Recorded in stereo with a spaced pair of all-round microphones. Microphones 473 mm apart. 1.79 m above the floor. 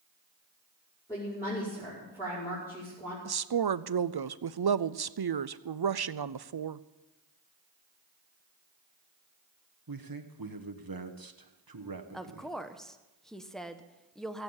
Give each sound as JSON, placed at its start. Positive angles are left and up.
{"t": 1.1, "sound": "a woman speaking", "side_deg": 10, "distance_m": 5.5}
{"t": 3.2, "sound": "a woman speaking", "side_deg": -55, "distance_m": 0.5}
{"t": 9.9, "sound": "a man speaking", "side_deg": -45, "distance_m": 1.2}
{"t": 12.1, "sound": "a woman speaking", "side_deg": 0, "distance_m": 0.9}